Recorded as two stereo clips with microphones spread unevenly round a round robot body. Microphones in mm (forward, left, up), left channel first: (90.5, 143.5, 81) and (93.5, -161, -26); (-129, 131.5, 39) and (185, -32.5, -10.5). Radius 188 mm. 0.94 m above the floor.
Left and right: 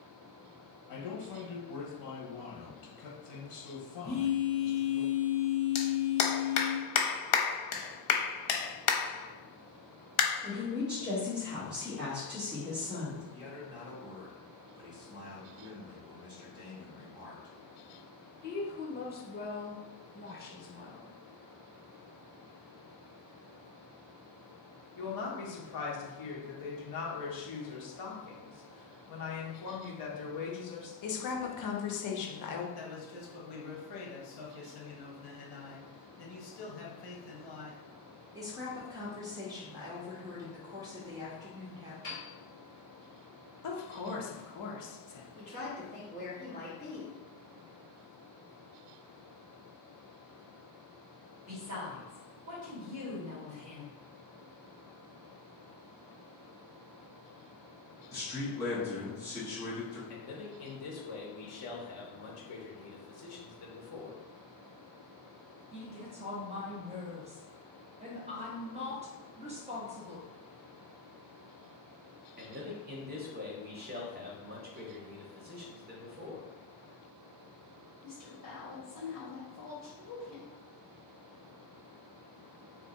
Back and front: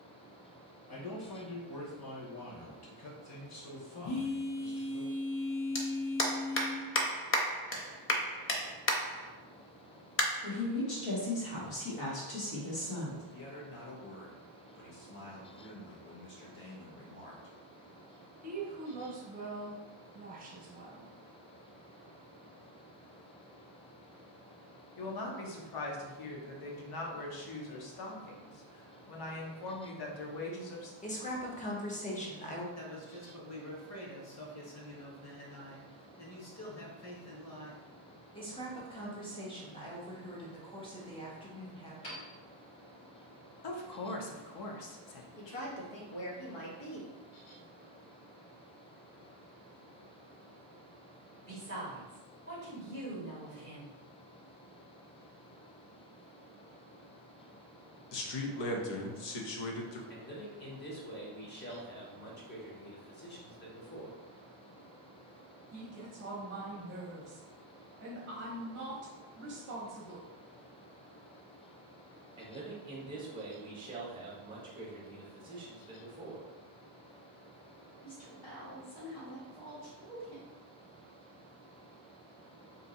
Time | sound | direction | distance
0.9 | a man speaking | 115° left | 1.3 m
4.0 | a phone buzzing | 165° left | 1.0 m
5.8 | a clap | 95° left | 0.8 m
10.4 | a woman speaking | 170° right | 1.1 m
13.3 | a man speaking | 145° right | 1.0 m
18.4 | a woman speaking | 20° left | 1.0 m
25.0 | a woman speaking | 135° left | 0.8 m
31.0 | a woman speaking | 85° left | 0.7 m
32.8 | a man speaking | 105° left | 1.0 m
38.4 | a woman speaking | 130° right | 0.7 m
42.0 | a piano | 150° left | 1.5 m
43.6 | a woman speaking | 135° left | 0.7 m
45.4 | a woman speaking | 165° left | 1.0 m
51.5 | a woman speaking | 140° right | 1.6 m
58.1 | a man speaking | straight behind | 0.7 m
60.1 | a man speaking | 105° left | 0.9 m
65.7 | a woman speaking | 60° right | 0.8 m
72.4 | a man speaking | 90° right | 0.8 m
78.0 | a woman speaking | 175° left | 2.0 m